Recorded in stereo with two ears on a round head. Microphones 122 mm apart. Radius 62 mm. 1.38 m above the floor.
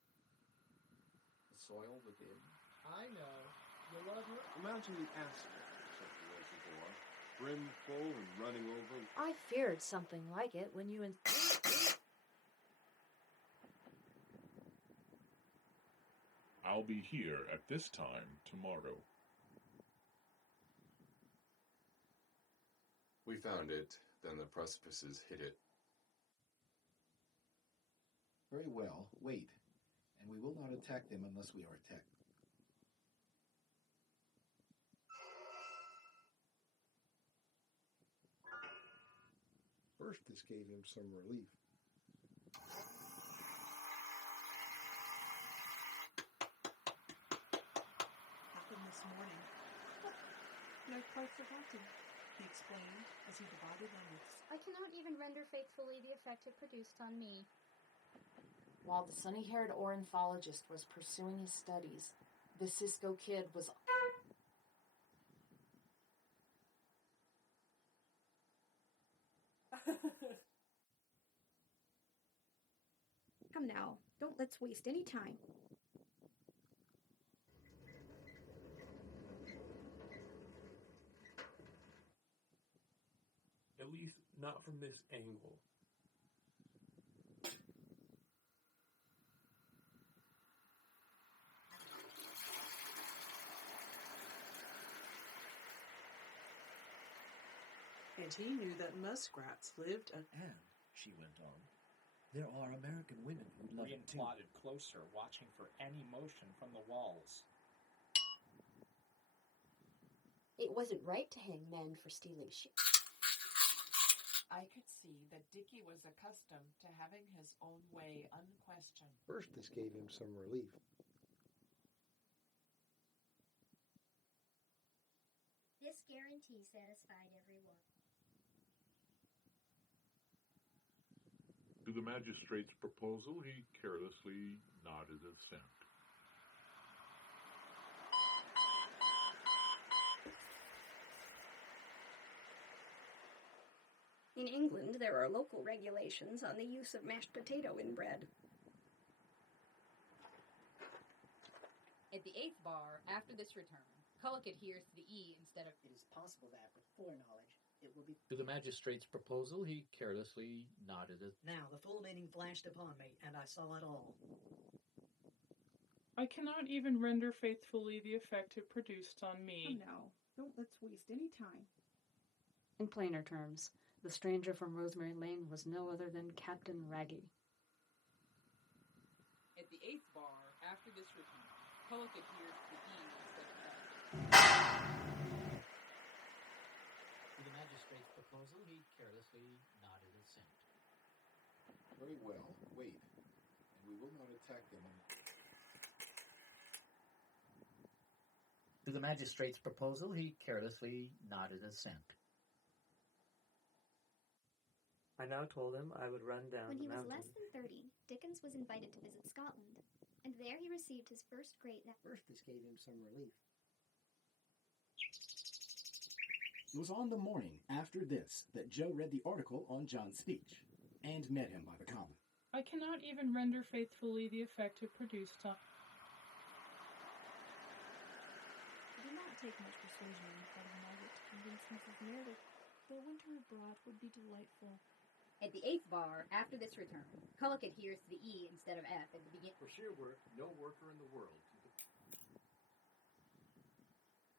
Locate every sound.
1.5 s a man speaking: 40° left (ahead or behind), 1.5 m
2.8 s a woman speaking: 35° right (ahead or behind), 0.7 m
4.5 s a man speaking: 5° left (ahead or behind), 0.7 m
9.2 s a woman speaking: 5° right (ahead or behind), 0.6 m
11.2 s a drill: 25° left (ahead or behind), 0.7 m
16.6 s a man speaking: 50° right (ahead or behind), 0.7 m
23.3 s a man speaking: 30° left (ahead or behind), 1.2 m
28.5 s a man speaking: 30° left (ahead or behind), 1.5 m
35.1 s a squeak: 25° right (ahead or behind), 0.8 m
38.4 s a piano: 25° right (ahead or behind), 1.0 m
40.0 s a man speaking: 55° left (ahead or behind), 0.7 m
42.5 s a blender: 25° right (ahead or behind), 1.3 m
46.2 s a clap: 55° left (ahead or behind), 1.6 m
48.5 s a woman speaking: 55° left (ahead or behind), 1.1 m
54.5 s a woman speaking: 25° right (ahead or behind), 0.7 m
58.8 s a woman speaking: 35° left (ahead or behind), 1.3 m
63.9 s a flute: 75° left (ahead or behind), 1.6 m
69.7 s laughter: 15° left (ahead or behind), 0.5 m
73.5 s a woman speaking: 60° left (ahead or behind), 0.7 m
77.5 s a sliding door: 25° left (ahead or behind), 0.6 m
83.8 s a man speaking: 15° right (ahead or behind), 1.1 m
87.4 s a snare drum: 40° right (ahead or behind), 0.9 m
91.7 s a toilet flushing: 75° left (ahead or behind), 1.7 m
98.2 s a woman speaking: 25° left (ahead or behind), 1.2 m
100.3 s a man speaking: 60° right (ahead or behind), 0.6 m
103.8 s a man speaking: 45° right (ahead or behind), 0.6 m
108.2 s a bell: 40° left (ahead or behind), 0.9 m
110.6 s a woman speaking: 30° right (ahead or behind), 0.7 m
112.8 s chewing: 40° left (ahead or behind), 1.2 m
114.5 s a woman speaking: 50° left (ahead or behind), 2 m
119.3 s a man speaking: 5° right (ahead or behind), 0.6 m
125.8 s a woman speaking: 85° left, 1.7 m
131.9 s a man speaking: 10° right (ahead or behind), 0.8 m
138.1 s an alarm clock: 40° left (ahead or behind), 1.3 m
140.2 s writing: 55° left (ahead or behind), 1.8 m
144.4 s a woman speaking: 80° left, 0.9 m
150.2 s footsteps: 25° left (ahead or behind), 1.8 m; by 152.0 s 15° left (ahead or behind), 1.3 m
152.1 s a woman speaking: 35° right (ahead or behind), 0.7 m
155.8 s a man speaking: 40° left (ahead or behind), 1.7 m
158.3 s a man speaking: 35° right (ahead or behind), 0.6 m
161.4 s a man speaking: 55° left (ahead or behind), 1.8 m
166.2 s a woman speaking: 50° left (ahead or behind), 0.7 m
169.6 s a woman speaking: 50° left (ahead or behind), 0.6 m
172.8 s a woman speaking: 5° left (ahead or behind), 0.9 m
179.6 s a woman speaking: 45° left (ahead or behind), 1.3 m
184.1 s a clap: 5° left (ahead or behind), 1.0 m
187.4 s a man speaking: 45° left (ahead or behind), 1.9 m
192.0 s a man speaking: 40° left (ahead or behind), 1.7 m
195.1 s a camera shutter: 20° right (ahead or behind), 0.6 m
198.9 s a man speaking: 25° right (ahead or behind), 0.9 m
205.2 s a man speaking: 20° right (ahead or behind), 1.0 m
206.7 s a woman speaking: 60° left (ahead or behind), 0.7 m
212.0 s a man speaking: 65° left (ahead or behind), 1.1 m
215.0 s a bird: 55° left (ahead or behind), 2 m
216.7 s a man speaking: 50° left (ahead or behind), 0.9 m
222.5 s a woman speaking: 45° right (ahead or behind), 0.7 m
229.0 s a woman speaking: 55° left (ahead or behind), 0.8 m
235.4 s a woman speaking: 70° left (ahead or behind), 0.8 m
239.6 s a man speaking: 40° left (ahead or behind), 1.3 m
241.8 s a camera shutter: 10° left (ahead or behind), 0.7 m